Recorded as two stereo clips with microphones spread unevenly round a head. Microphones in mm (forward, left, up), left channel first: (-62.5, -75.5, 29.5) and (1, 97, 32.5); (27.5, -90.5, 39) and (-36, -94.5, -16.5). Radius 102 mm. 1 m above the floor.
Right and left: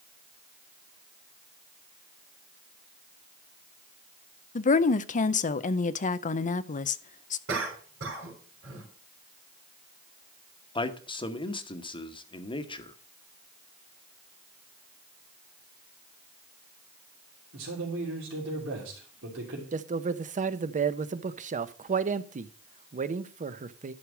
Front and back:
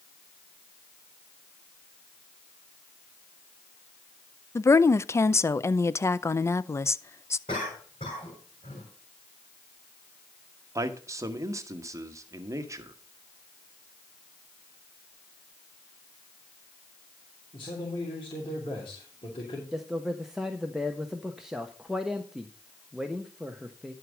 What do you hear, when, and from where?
4.5 s a woman speaking: 85° right, 0.5 m
7.5 s a cough: 45° left, 4.5 m
10.8 s a man speaking: 175° right, 1.1 m
17.5 s a man speaking: 50° left, 3 m
19.7 s a man speaking: 115° left, 0.8 m